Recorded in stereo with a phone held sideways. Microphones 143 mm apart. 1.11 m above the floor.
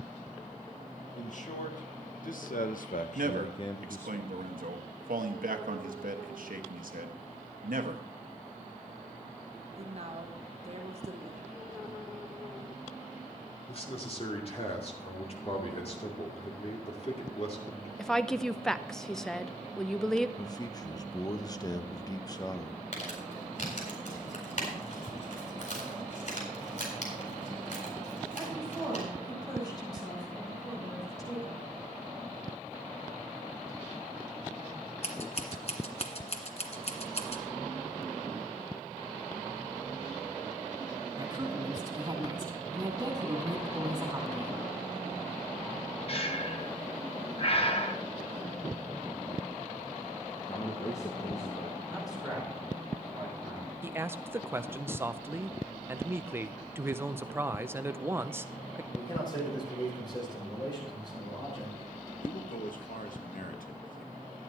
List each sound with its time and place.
1.1 s a man speaking: 60° left (ahead or behind), 1.7 m; by 4.2 s 10° left (ahead or behind), 0.7 m
3.1 s a man speaking: 75° right (ahead or behind), 1.1 m
9.8 s a woman speaking: 45° right (ahead or behind), 1.4 m
13.7 s a man speaking: 45° left (ahead or behind), 2.5 m
18.0 s a woman speaking: 5° left (ahead or behind), 0.5 m
20.4 s a man speaking: 25° left (ahead or behind), 0.8 m
22.9 s crumpling: 60° left (ahead or behind), 4 m
28.4 s a woman speaking: 25° left (ahead or behind), 5.5 m
35.0 s scissors: 50° left (ahead or behind), 1.8 m
41.1 s a woman speaking: 20° right (ahead or behind), 2.5 m
46.1 s breathing: 40° left (ahead or behind), 0.8 m
50.5 s a man speaking: 55° left (ahead or behind), 1.4 m
51.9 s a man speaking: 25° left (ahead or behind), 4.5 m
53.8 s a man speaking: 15° right (ahead or behind), 0.6 m
58.9 s a man speaking: 30° left (ahead or behind), 5 m
62.2 s a man speaking: 70° left (ahead or behind), 1.3 m